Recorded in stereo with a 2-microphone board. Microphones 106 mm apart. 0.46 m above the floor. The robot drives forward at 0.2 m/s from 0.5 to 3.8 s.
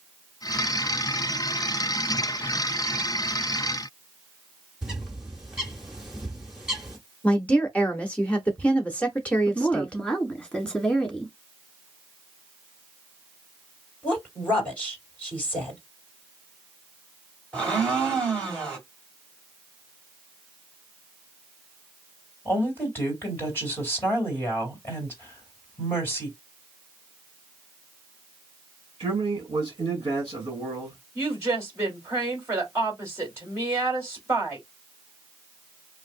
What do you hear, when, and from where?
4.8 s a bird: 5° right (ahead or behind), 1.0 m
7.2 s a woman speaking: 15° left (ahead or behind), 0.7 m
9.5 s a woman speaking: 10° left (ahead or behind), 1.2 m
14.0 s a woman speaking: 10° left (ahead or behind), 2.5 m
17.5 s a blender: 10° left (ahead or behind), 2 m
22.4 s a woman speaking: 20° left (ahead or behind), 2 m
29.0 s a man speaking: 45° right (ahead or behind), 1.9 m
31.1 s a woman speaking: 25° right (ahead or behind), 1.8 m